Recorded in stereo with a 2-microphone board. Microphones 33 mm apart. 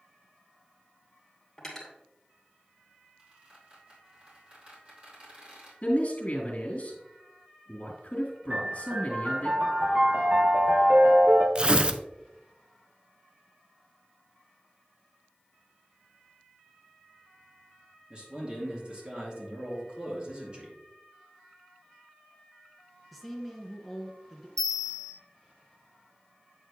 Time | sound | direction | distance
1.6 | cutlery clinking | 10° left (ahead or behind) | 1.9 m
3.2 | a squeak | 35° right (ahead or behind) | 3 m
5.8 | a man speaking | 45° left (ahead or behind) | 2.5 m
8.5 | a piano | 60° right (ahead or behind) | 1.2 m
11.6 | tearing paper | 30° right (ahead or behind) | 0.5 m
18.1 | a man speaking | 30° right (ahead or behind) | 2.5 m
23.1 | a man speaking | centre (ahead or behind) | 1.2 m
24.6 | a bell | 15° left (ahead or behind) | 0.9 m